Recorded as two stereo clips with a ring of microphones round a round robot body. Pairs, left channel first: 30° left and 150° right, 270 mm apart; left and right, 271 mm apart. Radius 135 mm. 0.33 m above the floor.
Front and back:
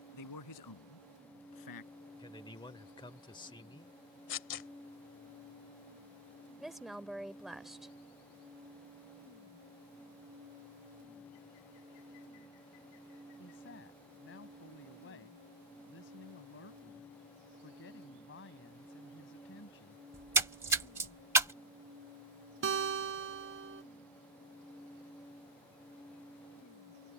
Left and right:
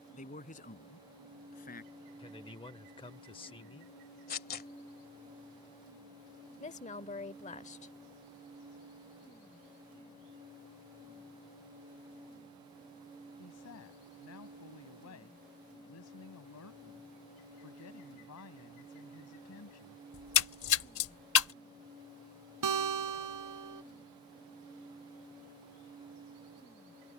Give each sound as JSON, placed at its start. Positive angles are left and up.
{"t": 0.1, "sound": "a man speaking", "azimuth_deg": 25}
{"t": 2.2, "sound": "a man speaking", "azimuth_deg": 65}
{"t": 4.3, "sound": "tearing paper", "azimuth_deg": 50}
{"t": 6.6, "sound": "a woman speaking", "azimuth_deg": 120}
{"t": 13.4, "sound": "a woman speaking", "azimuth_deg": 70}
{"t": 20.1, "sound": "a splash", "azimuth_deg": 130}
{"t": 22.6, "sound": "a guitar", "azimuth_deg": -105}